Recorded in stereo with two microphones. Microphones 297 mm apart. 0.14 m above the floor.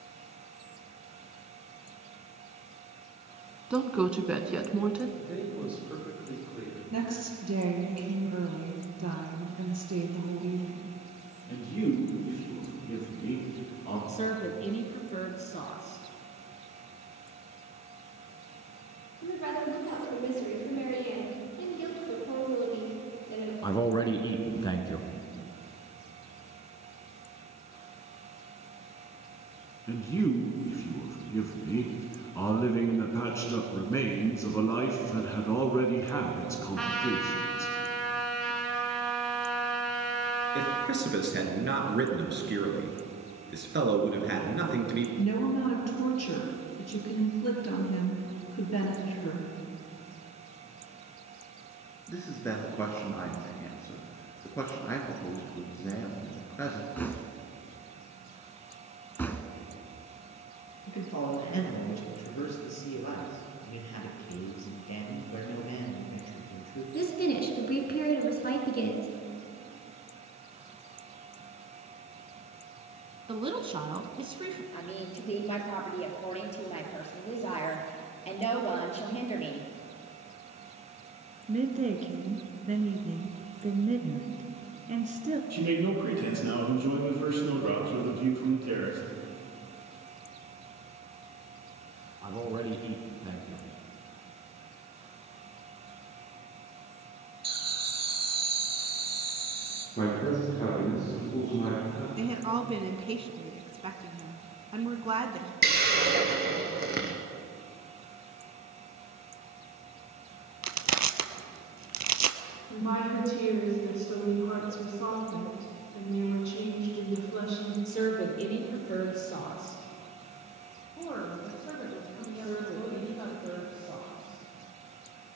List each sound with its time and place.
3.7 s a woman speaking: 5° right (ahead or behind), 1.0 m
5.2 s a man speaking: 5° right (ahead or behind), 6 m
6.9 s a woman speaking: 60° right (ahead or behind), 3 m
11.5 s a man speaking: 25° left (ahead or behind), 6.5 m
14.1 s a woman speaking: 25° left (ahead or behind), 1.5 m
19.2 s a woman speaking: 70° left (ahead or behind), 4.5 m
23.6 s a man speaking: 15° left (ahead or behind), 1.3 m
29.9 s a man speaking: 10° left (ahead or behind), 1.5 m
36.8 s a trumpet: centre (ahead or behind), 1.9 m
40.5 s a man speaking: 35° right (ahead or behind), 2 m
45.2 s a woman speaking: 55° left (ahead or behind), 3 m
52.1 s a man speaking: 10° left (ahead or behind), 2 m
57.0 s knocking: 5° left (ahead or behind), 1.0 m
60.9 s a man speaking: 60° left (ahead or behind), 3 m
66.9 s a woman speaking: 30° left (ahead or behind), 1.8 m
73.3 s a woman speaking: 20° right (ahead or behind), 1.1 m
74.7 s a woman speaking: 20° left (ahead or behind), 2.5 m
81.5 s a woman speaking: 25° right (ahead or behind), 1.6 m
85.5 s a man speaking: 60° right (ahead or behind), 3.5 m
92.2 s a man speaking: 15° right (ahead or behind), 1.6 m
97.4 s laughter: 60° right (ahead or behind), 2 m
100.0 s a man speaking: 25° left (ahead or behind), 6.5 m
102.2 s a woman speaking: 20° right (ahead or behind), 1.0 m
105.6 s a hiss: 30° right (ahead or behind), 1.7 m
110.6 s crushing: 60° right (ahead or behind), 0.7 m
112.7 s a woman speaking: 70° left (ahead or behind), 3.5 m
117.8 s a woman speaking: 30° left (ahead or behind), 3 m
121.0 s a woman speaking: 15° left (ahead or behind), 4.5 m
122.3 s a woman speaking: 15° right (ahead or behind), 2.5 m